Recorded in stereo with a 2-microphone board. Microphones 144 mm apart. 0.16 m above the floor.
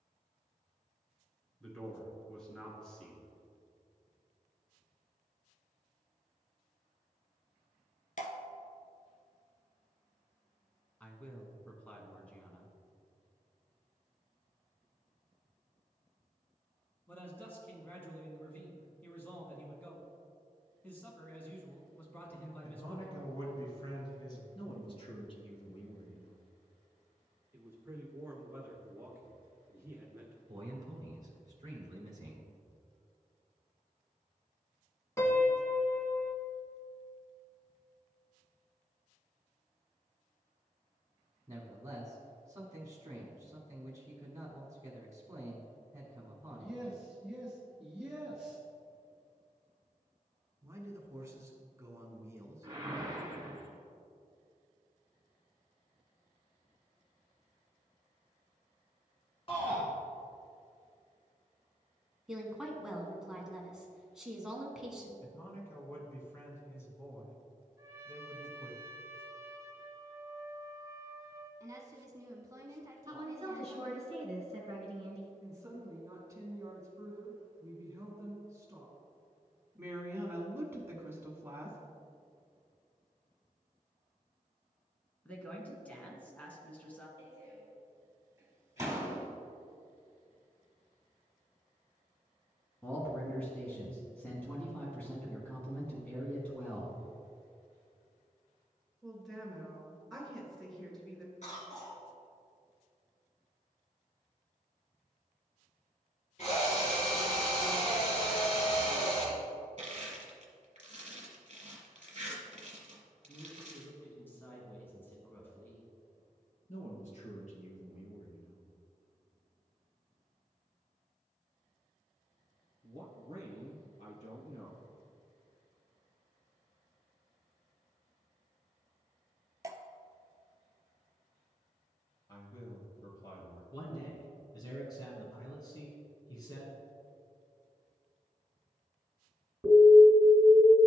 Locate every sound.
1.6 s a man speaking: 5° left (ahead or behind), 1.9 m
8.2 s dripping: 65° left (ahead or behind), 0.8 m
11.0 s a man speaking: 10° left (ahead or behind), 1.1 m
17.1 s a man speaking: 15° left (ahead or behind), 1.4 m
22.6 s a man speaking: 30° left (ahead or behind), 2 m
24.6 s a man speaking: 40° left (ahead or behind), 1.4 m
27.5 s a man speaking: 20° right (ahead or behind), 1.7 m
30.5 s a man speaking: 30° right (ahead or behind), 1.2 m
35.2 s a piano: 20° left (ahead or behind), 0.8 m
41.5 s a man speaking: 20° right (ahead or behind), 1.2 m
46.6 s a man speaking: centre (ahead or behind), 1.8 m
50.6 s a man speaking: 20° right (ahead or behind), 1.1 m
52.6 s a whoosh: 25° right (ahead or behind), 1.2 m
59.5 s a shout: 40° left (ahead or behind), 1.3 m
62.3 s a woman speaking: 5° right (ahead or behind), 1.2 m
65.2 s a man speaking: 20° left (ahead or behind), 1.6 m
67.8 s a trumpet: 20° right (ahead or behind), 1.0 m
71.6 s a woman speaking: 25° right (ahead or behind), 1.1 m
73.1 s a woman speaking: 30° right (ahead or behind), 1.6 m
75.4 s a woman speaking: 25° right (ahead or behind), 1.8 m
79.8 s a woman speaking: 15° right (ahead or behind), 1.0 m
85.2 s a woman speaking: 10° left (ahead or behind), 1.4 m
87.2 s a door slam: 20° right (ahead or behind), 1.8 m
92.8 s a man speaking: 10° left (ahead or behind), 1.3 m
99.0 s a woman speaking: centre (ahead or behind), 2 m
101.4 s a cough: 55° left (ahead or behind), 2.5 m
106.4 s a drill: 55° left (ahead or behind), 2.5 m
109.8 s crushing: 50° right (ahead or behind), 1.5 m
113.3 s a woman speaking: 15° left (ahead or behind), 1.4 m
116.7 s a man speaking: 55° left (ahead or behind), 2.5 m
122.8 s a man speaking: 55° left (ahead or behind), 2 m
129.6 s dripping: 25° right (ahead or behind), 0.6 m
132.3 s a man speaking: 25° left (ahead or behind), 2.5 m
133.7 s a man speaking: 30° left (ahead or behind), 1.4 m
139.6 s an alarm: 25° right (ahead or behind), 2.5 m